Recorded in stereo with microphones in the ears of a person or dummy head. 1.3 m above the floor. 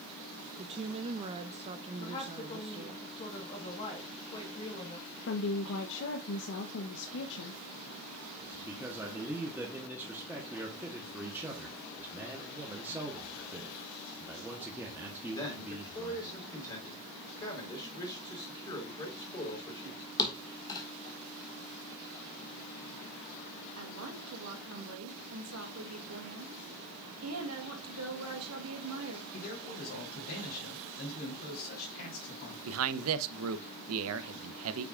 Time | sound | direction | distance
0.6 | a woman speaking | 35° right (ahead or behind) | 0.6 m
2.0 | a woman speaking | 30° left (ahead or behind) | 1.4 m
5.3 | a woman speaking | 70° left (ahead or behind) | 0.8 m
8.4 | a man speaking | 10° right (ahead or behind) | 1.0 m
15.3 | a man speaking | 20° left (ahead or behind) | 4 m
20.2 | a thud | 25° left (ahead or behind) | 1.6 m
23.8 | a woman speaking | 80° right | 2 m
29.3 | a man speaking | 50° left (ahead or behind) | 3.5 m
32.7 | a man speaking | 75° right (ahead or behind) | 0.7 m